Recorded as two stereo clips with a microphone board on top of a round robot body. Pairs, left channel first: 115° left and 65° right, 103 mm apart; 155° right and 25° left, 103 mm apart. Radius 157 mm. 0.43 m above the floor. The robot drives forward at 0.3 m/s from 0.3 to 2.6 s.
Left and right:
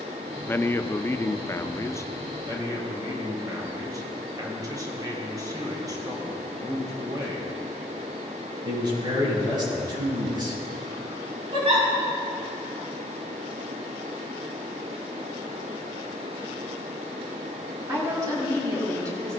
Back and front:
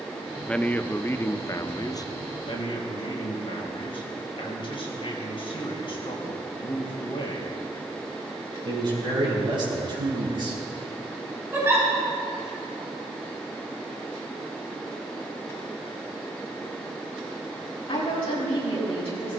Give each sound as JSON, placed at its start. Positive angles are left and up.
{"t": 0.5, "sound": "a man speaking", "azimuth_deg": 135, "distance_m": 0.8}
{"t": 2.5, "sound": "a man speaking", "azimuth_deg": -120, "distance_m": 3.0}
{"t": 8.7, "sound": "a man speaking", "azimuth_deg": -20, "distance_m": 4.5}
{"t": 11.5, "sound": "a giggle", "azimuth_deg": -45, "distance_m": 5.5}
{"t": 17.9, "sound": "a woman speaking", "azimuth_deg": -120, "distance_m": 5.0}